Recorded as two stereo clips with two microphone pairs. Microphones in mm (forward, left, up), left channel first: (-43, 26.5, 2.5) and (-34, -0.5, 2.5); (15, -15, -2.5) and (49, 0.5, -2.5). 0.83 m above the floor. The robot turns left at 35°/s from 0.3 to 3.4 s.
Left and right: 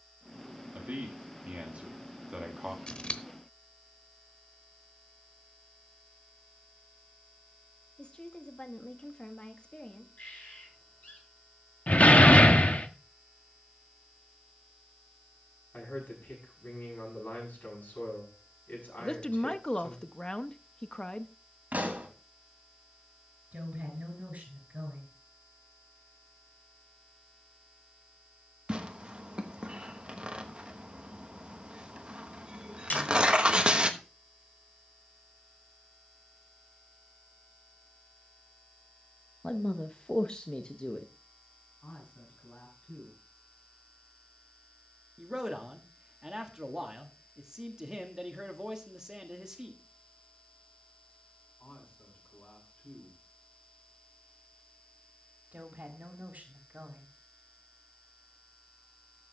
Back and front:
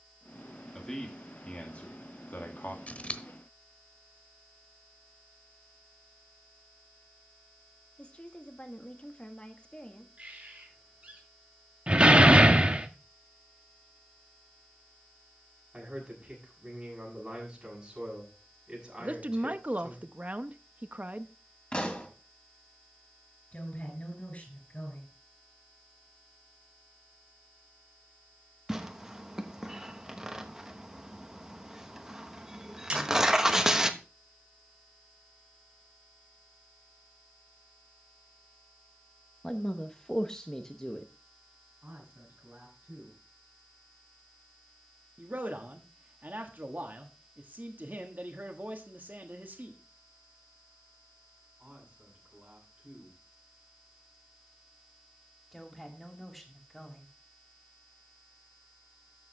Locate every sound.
0.8 s a man speaking: 70° right, 1.9 m; by 2.8 s 145° right, 1.9 m
2.9 s scissors: 160° left, 1.0 m; by 3.2 s 150° left, 1.0 m
8.0 s a woman speaking: 150° left, 1.4 m
10.2 s a bird: 80° left, 7 m
11.9 s a door slam: 80° left, 1.0 m
15.7 s a man speaking: 90° left, 7 m
19.0 s a woman speaking: 60° left, 0.7 m
21.7 s a pop: 95° right, 2.5 m
23.5 s a woman speaking: 105° right, 6 m
28.7 s tearing paper: 40° right, 1.0 m
32.9 s a snare drum: 90° left, 4.5 m
39.4 s a man speaking: 135° left, 0.8 m
41.8 s a man speaking: 65° left, 5.5 m
45.2 s a man speaking: 5° right, 1.4 m
51.6 s a man speaking: 90° left, 7.5 m
55.5 s a woman speaking: 65° right, 2.5 m